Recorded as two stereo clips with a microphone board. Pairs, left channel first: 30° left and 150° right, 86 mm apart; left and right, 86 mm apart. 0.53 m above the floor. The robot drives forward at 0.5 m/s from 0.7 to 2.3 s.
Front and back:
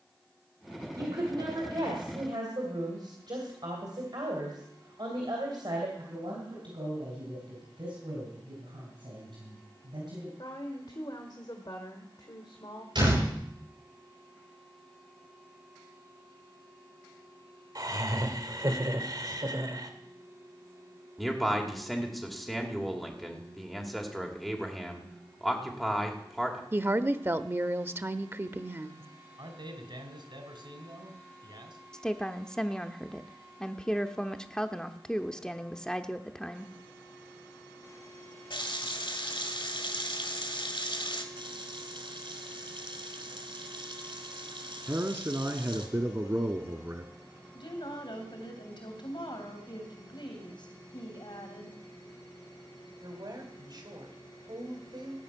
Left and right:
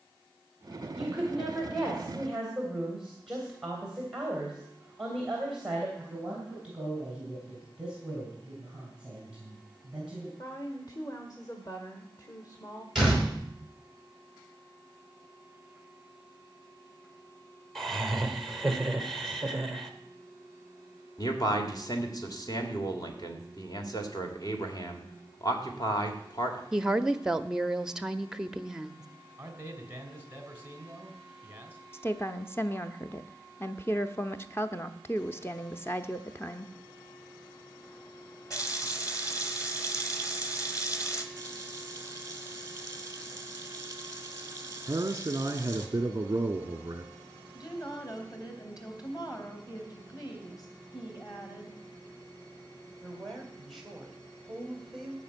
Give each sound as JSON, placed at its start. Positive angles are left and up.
{"t": 0.9, "sound": "a woman speaking", "azimuth_deg": -170, "distance_m": 2.5}
{"t": 6.0, "sound": "a man speaking", "azimuth_deg": -170, "distance_m": 4.5}
{"t": 10.4, "sound": "a woman speaking", "azimuth_deg": 55, "distance_m": 1.6}
{"t": 12.9, "sound": "a door slam", "azimuth_deg": -175, "distance_m": 9.5}
{"t": 17.8, "sound": "laughter", "azimuth_deg": 180, "distance_m": 2.0}
{"t": 21.2, "sound": "a man speaking", "azimuth_deg": 120, "distance_m": 2.0}
{"t": 26.7, "sound": "a woman speaking", "azimuth_deg": -165, "distance_m": 0.7}
{"t": 29.4, "sound": "a man speaking", "azimuth_deg": -155, "distance_m": 2.5}
{"t": 31.9, "sound": "a woman speaking", "azimuth_deg": 100, "distance_m": 0.6}
{"t": 38.5, "sound": "a running tap", "azimuth_deg": 45, "distance_m": 1.6}
{"t": 41.4, "sound": "a running tap", "azimuth_deg": -145, "distance_m": 2.0}
{"t": 44.9, "sound": "a man speaking", "azimuth_deg": -115, "distance_m": 0.9}
{"t": 47.5, "sound": "a woman speaking", "azimuth_deg": 45, "distance_m": 3.0}
{"t": 53.0, "sound": "a woman speaking", "azimuth_deg": 180, "distance_m": 3.5}